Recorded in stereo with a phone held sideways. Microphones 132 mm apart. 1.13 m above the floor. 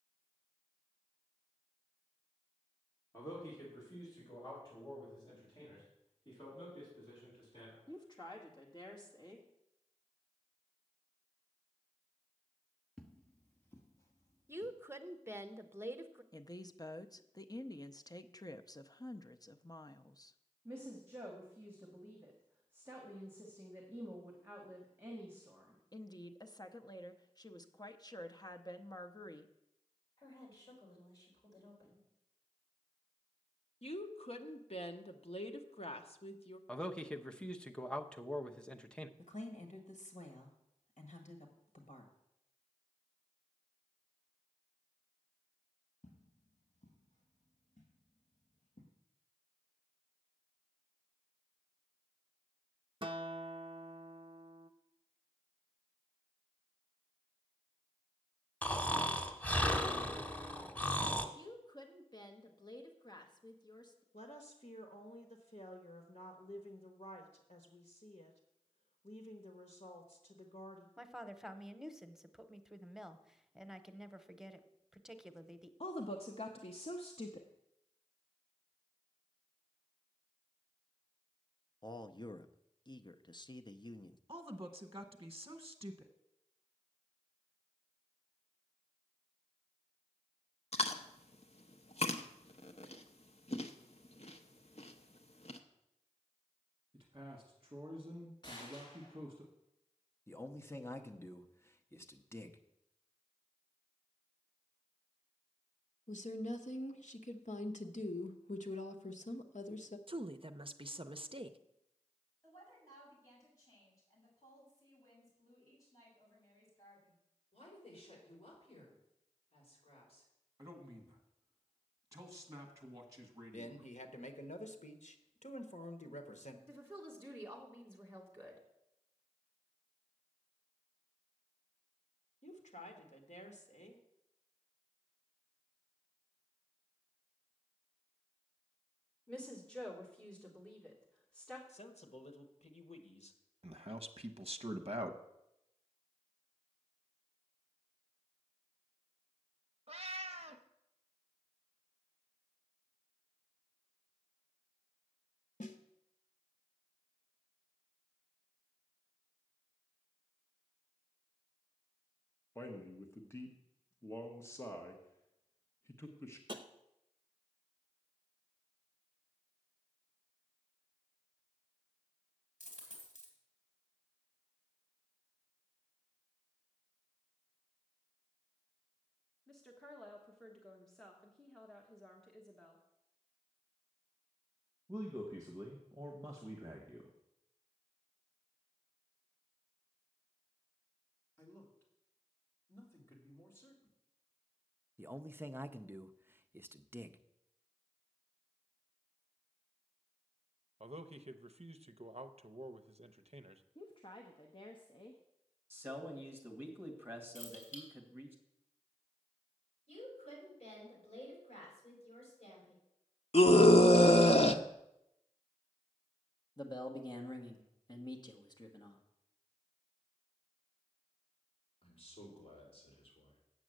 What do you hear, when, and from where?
3.1 s a man speaking: 20° left (ahead or behind), 2.5 m; by 7.8 s 40° left (ahead or behind), 8.5 m
7.9 s a woman speaking: 35° left (ahead or behind), 2.5 m
13.0 s footsteps: centre (ahead or behind), 1.1 m; by 14.8 s 30° left (ahead or behind), 2 m
14.5 s a woman speaking: 20° right (ahead or behind), 0.8 m
16.3 s a woman speaking: 30° left (ahead or behind), 0.5 m
20.6 s a woman speaking: 20° right (ahead or behind), 1.6 m
25.9 s a woman speaking: 30° left (ahead or behind), 0.7 m
30.2 s a woman speaking: 30° left (ahead or behind), 4 m
33.8 s a woman speaking: 55° left (ahead or behind), 0.9 m
36.7 s a man speaking: 5° left (ahead or behind), 0.7 m
39.2 s a woman speaking: 75° left (ahead or behind), 1.6 m
46.0 s footsteps: 65° left (ahead or behind), 3.5 m; by 48.9 s 75° left (ahead or behind), 5 m
53.0 s a guitar: 45° right (ahead or behind), 0.5 m
58.6 s snoring: 10° left (ahead or behind), 1.0 m
61.4 s a woman speaking: 35° left (ahead or behind), 1.4 m
64.1 s a woman speaking: 90° left, 1.1 m
71.0 s a woman speaking: 5° right (ahead or behind), 0.7 m
75.8 s a woman speaking: 55° left (ahead or behind), 0.7 m
81.8 s a man speaking: 35° left (ahead or behind), 0.5 m
84.3 s a woman speaking: 35° right (ahead or behind), 0.7 m
90.7 s chewing: 55° left (ahead or behind), 0.7 m
96.9 s a man speaking: 30° right (ahead or behind), 1.8 m
98.4 s a gunshot: 35° left (ahead or behind), 4 m
100.3 s a man speaking: 20° left (ahead or behind), 0.9 m
106.1 s a woman speaking: 75° left (ahead or behind), 1.0 m
110.1 s a woman speaking: 45° right (ahead or behind), 0.6 m
112.4 s a woman speaking: 30° left (ahead or behind), 7 m
117.5 s a woman speaking: 50° left (ahead or behind), 4.5 m
120.6 s a man speaking: 25° right (ahead or behind), 1.8 m
123.5 s a man speaking: 70° left (ahead or behind), 1.1 m
126.7 s a woman speaking: 20° right (ahead or behind), 2.5 m
132.4 s a woman speaking: 70° left (ahead or behind), 1.7 m
139.3 s a woman speaking: 10° left (ahead or behind), 3 m
141.7 s a man speaking: 60° left (ahead or behind), 1.4 m
143.6 s a man speaking: 50° right (ahead or behind), 0.8 m
149.9 s a cat meowing: 50° right (ahead or behind), 0.6 m
155.6 s a snare drum: 85° left, 0.9 m
162.6 s a man speaking: 20° left (ahead or behind), 1.1 m
166.5 s tapping: 35° right (ahead or behind), 0.8 m
172.6 s a dropped coin: 75° left (ahead or behind), 2.5 m
179.5 s a woman speaking: 5° left (ahead or behind), 1.1 m
184.9 s a man speaking: 25° right (ahead or behind), 1.2 m
191.4 s a man speaking: 20° left (ahead or behind), 3 m
195.0 s a man speaking: 15° right (ahead or behind), 0.5 m
200.8 s a man speaking: 55° right (ahead or behind), 0.6 m
203.8 s a woman speaking: 40° left (ahead or behind), 0.9 m
205.7 s a man speaking: 20° right (ahead or behind), 1.9 m
207.3 s keys jangling: 75° left (ahead or behind), 3 m
209.9 s a woman speaking: 55° left (ahead or behind), 6 m
213.3 s a scream: 55° left (ahead or behind), 0.8 m
216.6 s a man speaking: 35° left (ahead or behind), 1.5 m
221.8 s a man speaking: 50° left (ahead or behind), 4 m